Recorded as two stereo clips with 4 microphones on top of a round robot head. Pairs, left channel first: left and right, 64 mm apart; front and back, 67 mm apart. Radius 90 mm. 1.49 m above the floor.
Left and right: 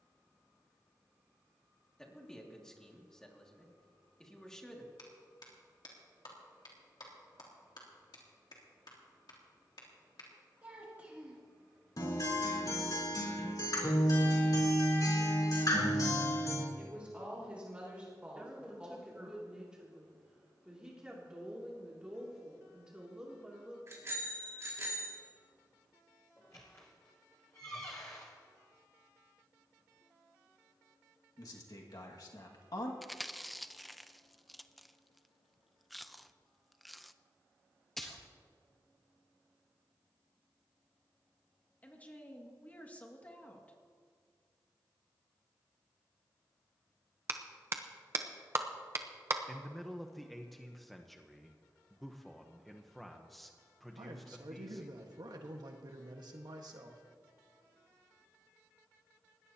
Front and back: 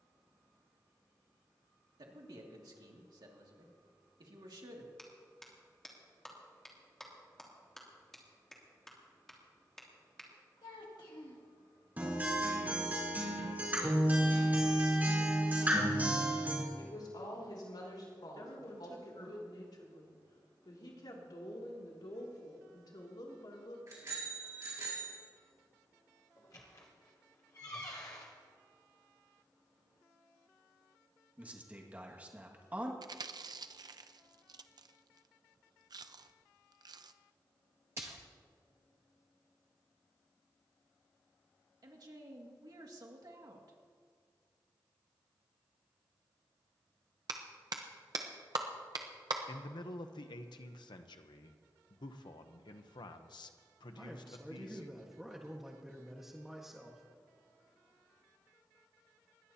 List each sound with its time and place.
2.0 s a man speaking: 170° left, 2.5 m
5.0 s a clap: 85° left, 3 m
10.6 s a child speaking: 20° right, 2.5 m
12.0 s a guitar: 115° left, 4 m
16.8 s a woman speaking: 15° right, 5 m
18.4 s a woman speaking: 10° right, 3 m
23.9 s a bicycle bell: 135° right, 4.5 m
26.4 s a squeak: 30° left, 1.6 m
31.4 s a man speaking: 110° left, 2 m
33.0 s chewing: straight behind, 0.6 m
38.0 s a splash: 170° left, 0.8 m
41.8 s a woman speaking: 155° left, 2 m
47.3 s a clap: 140° right, 0.9 m
49.5 s a man speaking: straight ahead, 0.9 m
54.0 s a man speaking: 95° right, 1.5 m